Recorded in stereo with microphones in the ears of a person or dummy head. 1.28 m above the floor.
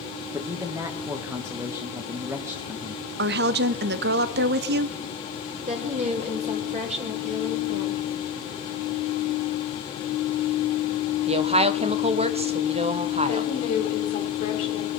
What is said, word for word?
but even that poor consolation had been wrenched from him. Are Helgen and the girl up there with you? Then he knew in some fresh and appealing form. The Ohio Chemical Works, Toledo, Ohio. Then he knew in some fresh and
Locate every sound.
0.3 s a man speaking: 15° right (ahead or behind), 0.8 m
3.2 s a woman speaking: 50° right (ahead or behind), 0.6 m
5.7 s a woman speaking: 40° right (ahead or behind), 2.5 m
11.3 s a woman speaking: 25° right (ahead or behind), 0.6 m
13.3 s a woman speaking: 40° left (ahead or behind), 3.5 m